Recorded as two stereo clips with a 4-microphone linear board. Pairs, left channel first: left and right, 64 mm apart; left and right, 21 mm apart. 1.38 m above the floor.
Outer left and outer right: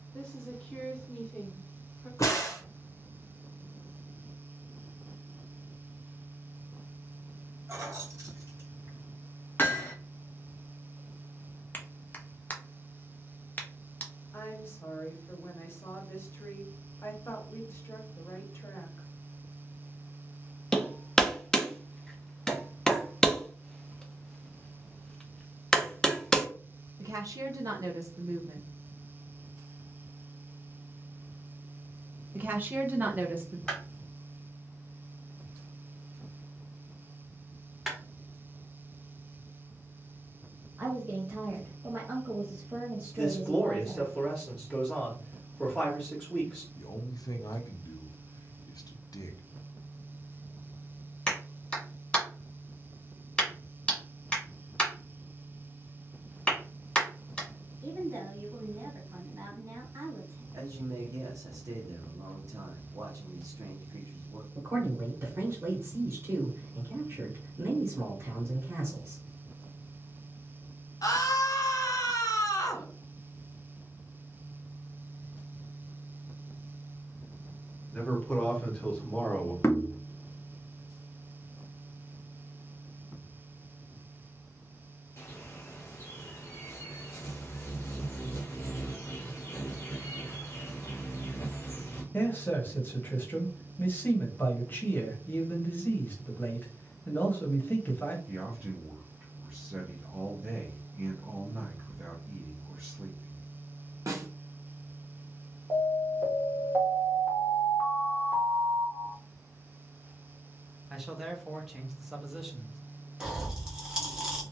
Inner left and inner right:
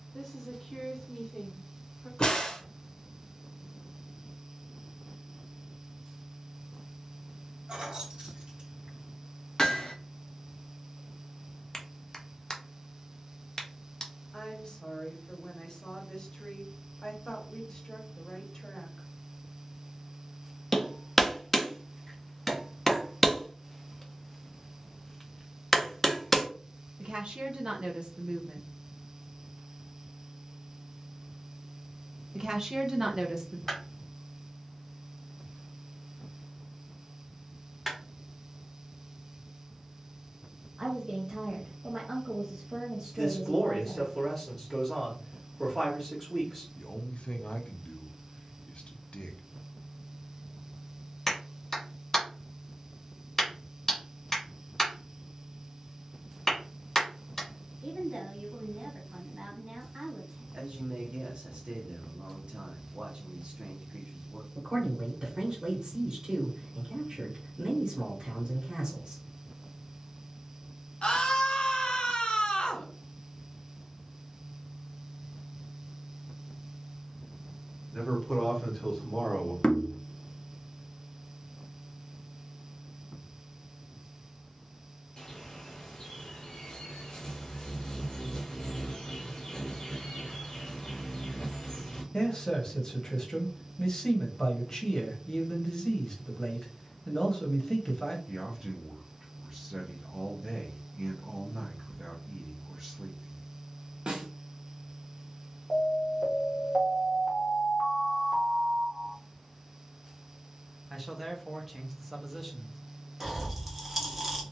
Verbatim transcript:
This is a curious meeting. I'm sorry for when I saw this tree, I thought we'd struck the right track. The cashier did not notice the movement. The cashier did not notice the I was getting tired, but my uncle was as firm and straight as This glorious efflorescence goes on for five or six weeks. The only thing I can do is to dig. Even though you will never climb the mountain now, I will take it. As you may guess, I stayed there a long time, watching these strange creatures work. Accordingly, the French laid siege to and captured many small towns and castles. Ah! Never put off until tomorrow. Yes, sir, said Sir Tristram, meseemeth by your cheer ye have been diseased of late, and also methinketh I... He often worked or studied all day and all night without eating or sleeping. I shall therefore change the suppositions.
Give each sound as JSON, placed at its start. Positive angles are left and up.
{"t": 0.1, "sound": "a woman speaking", "side_deg": 15, "distance_m": 1.1}
{"t": 2.2, "sound": "a crack", "side_deg": 55, "distance_m": 0.8}
{"t": 7.7, "sound": "keys jangling", "side_deg": -50, "distance_m": 0.9}
{"t": 9.6, "sound": "hammering", "side_deg": 35, "distance_m": 0.5}
{"t": 11.7, "sound": "a clap", "side_deg": 25, "distance_m": 0.6}
{"t": 14.3, "sound": "a woman speaking", "side_deg": 35, "distance_m": 0.9}
{"t": 20.7, "sound": "hammering", "side_deg": 10, "distance_m": 0.5}
{"t": 27.0, "sound": "a woman speaking", "side_deg": -60, "distance_m": 0.7}
{"t": 32.3, "sound": "a woman speaking", "side_deg": -30, "distance_m": 0.6}
{"t": 33.7, "sound": "a clap", "side_deg": 10, "distance_m": 1.4}
{"t": 37.9, "sound": "a clap", "side_deg": -5, "distance_m": 0.9}
{"t": 40.8, "sound": "a woman speaking", "side_deg": -30, "distance_m": 0.7}
{"t": 43.2, "sound": "a man speaking", "side_deg": 10, "distance_m": 1.1}
{"t": 46.8, "sound": "a man speaking", "side_deg": 75, "distance_m": 0.5}
{"t": 51.3, "sound": "a clap", "side_deg": 15, "distance_m": 1.6}
{"t": 57.8, "sound": "a woman speaking", "side_deg": -65, "distance_m": 1.4}
{"t": 60.5, "sound": "a man speaking", "side_deg": -65, "distance_m": 0.9}
{"t": 64.5, "sound": "a man speaking", "side_deg": -35, "distance_m": 1.0}
{"t": 71.0, "sound": "a scream", "side_deg": 65, "distance_m": 0.8}
{"t": 77.9, "sound": "a man speaking", "side_deg": 10, "distance_m": 1.0}
{"t": 79.6, "sound": "knocking", "side_deg": 40, "distance_m": 0.5}
{"t": 85.2, "sound": "a bird", "side_deg": 45, "distance_m": 1.1}
{"t": 92.1, "sound": "a man speaking", "side_deg": 30, "distance_m": 1.0}
{"t": 98.3, "sound": "a man speaking", "side_deg": -30, "distance_m": 0.6}
{"t": 104.1, "sound": "a snare drum", "side_deg": -55, "distance_m": 0.8}
{"t": 105.7, "sound": "an alarm", "side_deg": -35, "distance_m": 1.1}
{"t": 110.9, "sound": "a man speaking", "side_deg": -5, "distance_m": 0.7}
{"t": 113.2, "sound": "a pop", "side_deg": -10, "distance_m": 0.9}